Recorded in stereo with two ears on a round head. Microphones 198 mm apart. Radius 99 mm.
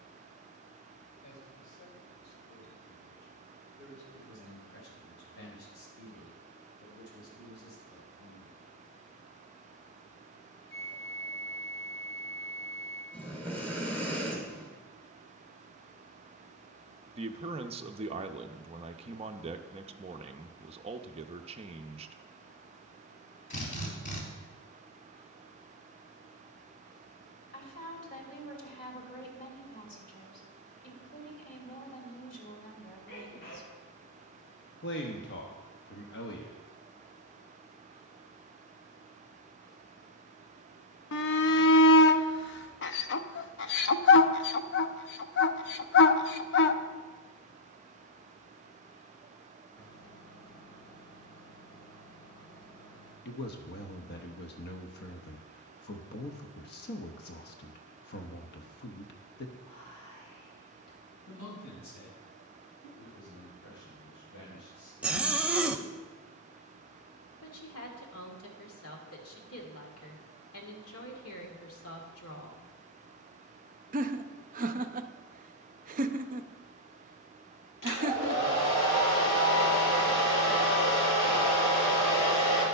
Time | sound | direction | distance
1.2 | a man speaking | 35° left (ahead or behind) | 3 m
4.1 | a man speaking | 65° left (ahead or behind) | 4 m
10.7 | a flute | 65° left (ahead or behind) | 3.5 m
13.1 | breathing | 10° left (ahead or behind) | 2.5 m
17.1 | a man speaking | 25° right (ahead or behind) | 0.5 m
23.5 | a drill | 35° left (ahead or behind) | 2.5 m
27.5 | a woman speaking | 40° left (ahead or behind) | 3 m
33.1 | a sneeze | 45° left (ahead or behind) | 1.8 m
34.8 | a man speaking | 55° left (ahead or behind) | 1.0 m
41.1 | a shout | 55° left (ahead or behind) | 0.7 m
49.8 | a microwave | 20° left (ahead or behind) | 1.3 m
53.2 | a man speaking | 50° left (ahead or behind) | 0.8 m
59.6 | whispering | 80° left | 5 m
61.3 | a man speaking | 70° left (ahead or behind) | 5.5 m
63.0 | a man speaking | 70° left (ahead or behind) | 3 m
65.0 | a zipper | 5° right (ahead or behind) | 0.7 m
67.4 | a woman speaking | 70° left (ahead or behind) | 2 m
73.9 | laughter | 40° right (ahead or behind) | 0.6 m
77.8 | a hair dryer | 65° left (ahead or behind) | 4.5 m